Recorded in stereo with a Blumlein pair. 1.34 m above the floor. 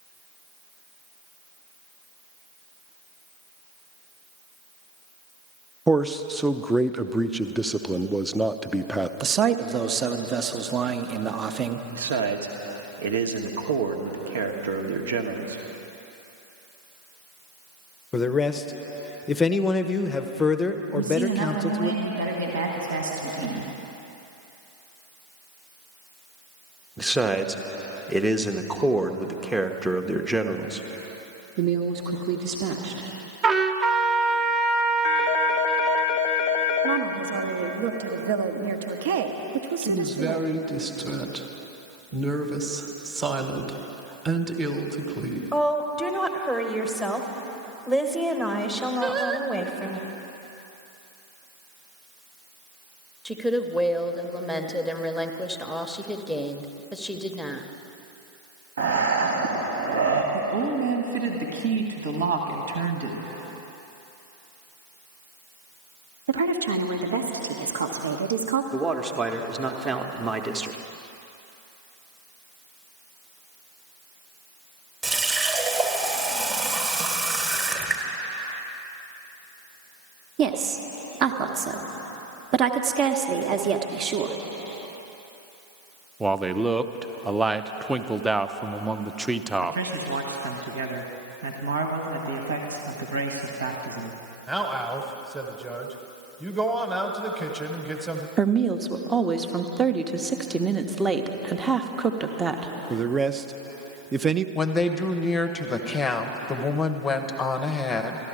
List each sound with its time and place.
5.9 s a man speaking: 5° right, 0.5 m
9.2 s a man speaking: 25° right, 0.8 m
11.9 s a man speaking: 60° right, 1.1 m
18.1 s a man speaking: 15° left, 0.7 m
20.9 s a woman speaking: 70° right, 1.6 m
27.0 s a man speaking: 5° right, 0.8 m
31.6 s a woman speaking: 45° right, 1.1 m
33.4 s a trumpet: 30° right, 1.0 m
35.0 s a phone ringing: 50° left, 0.7 m
36.8 s a woman speaking: 55° right, 1.0 m
39.8 s a woman speaking: 20° right, 1.3 m
45.5 s a woman speaking: 10° right, 1.3 m
49.0 s singing: 25° right, 0.6 m
53.2 s a woman speaking: straight ahead, 1.0 m
58.8 s breathing: 70° right, 1.6 m
60.3 s a woman speaking: 65° right, 1.5 m
66.3 s a woman speaking: 70° right, 1.0 m
68.7 s a man speaking: 15° right, 1.0 m
75.0 s a running tap: 20° right, 1.3 m
80.4 s a woman speaking: 35° right, 1.0 m
86.2 s a man speaking: 5° right, 0.6 m
89.6 s a man speaking: 70° right, 1.6 m
94.5 s a man speaking: 5° right, 1.3 m
98.4 s a woman speaking: 15° right, 0.9 m
102.9 s a man speaking: 20° right, 0.6 m
104.5 s a woman speaking: 20° left, 0.8 m